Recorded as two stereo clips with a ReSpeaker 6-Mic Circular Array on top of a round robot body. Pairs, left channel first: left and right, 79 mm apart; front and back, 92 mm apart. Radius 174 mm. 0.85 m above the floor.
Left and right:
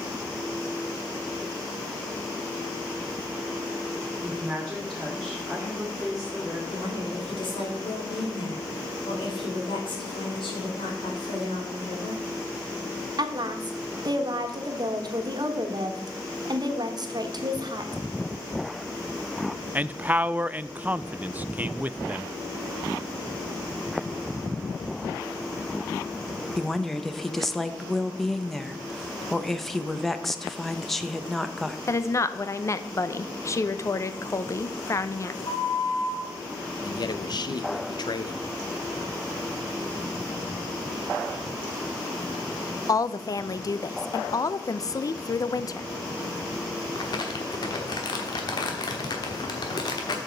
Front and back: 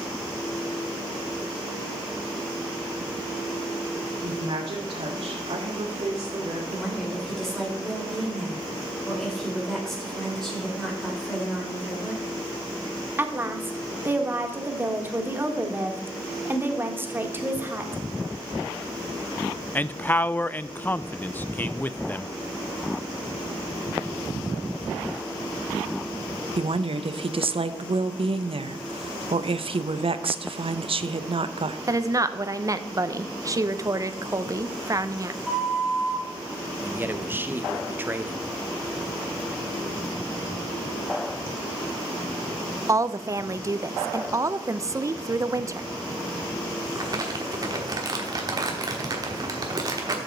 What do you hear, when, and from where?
4.2 s a woman speaking: straight behind, 1.8 m
6.7 s a woman speaking: 85° left, 3.5 m
13.2 s a woman speaking: 115° right, 1.5 m
19.8 s a man speaking: 45° right, 0.5 m
26.6 s a woman speaking: 175° left, 0.7 m
31.9 s a woman speaking: 135° left, 0.8 m
35.5 s a flute: 95° left, 2.5 m
36.8 s a man speaking: 115° left, 1.1 m
42.9 s a woman speaking: 125° left, 0.5 m
47.0 s crumpling: 130° left, 1.1 m